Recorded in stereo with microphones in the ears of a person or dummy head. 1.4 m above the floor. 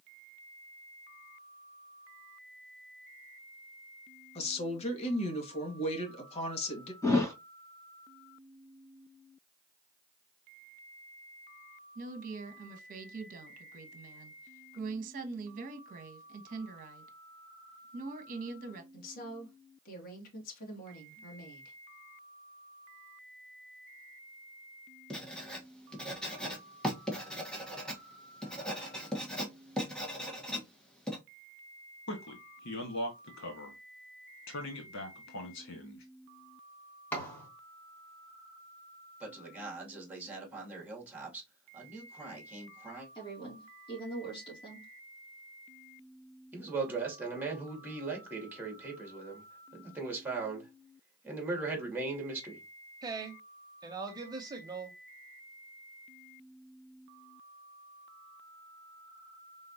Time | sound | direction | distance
4.3 | a woman speaking | 35° left (ahead or behind) | 1.7 m
7.0 | a thud | 20° left (ahead or behind) | 3.5 m
11.9 | a woman speaking | 45° right (ahead or behind) | 1.3 m
18.9 | a woman speaking | 50° left (ahead or behind) | 2.5 m
25.1 | writing | 5° left (ahead or behind) | 1.2 m
32.1 | a man speaking | 60° left (ahead or behind) | 1.3 m
37.1 | a thud | 10° left (ahead or behind) | 3.5 m
39.2 | a man speaking | 10° right (ahead or behind) | 2.5 m
43.1 | a woman speaking | 30° left (ahead or behind) | 2.5 m
46.5 | a man speaking | 10° right (ahead or behind) | 2.5 m
53.0 | a woman speaking | 20° right (ahead or behind) | 0.7 m